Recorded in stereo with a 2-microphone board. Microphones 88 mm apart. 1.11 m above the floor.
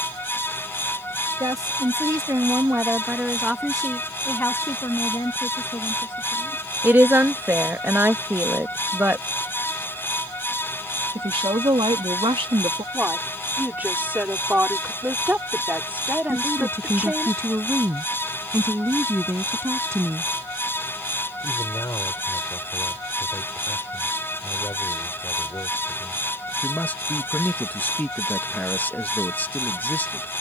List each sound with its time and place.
1.4 s a woman speaking: 40° right (ahead or behind); by 6.6 s 70° left (ahead or behind)
6.8 s a woman speaking: 20° right (ahead or behind)
11.2 s a woman speaking: 80° right
12.9 s a woman speaking: 20° right (ahead or behind)
16.3 s a woman speaking: 30° right (ahead or behind)
21.4 s a man speaking: 50° left (ahead or behind)
26.6 s a man speaking: 20° left (ahead or behind)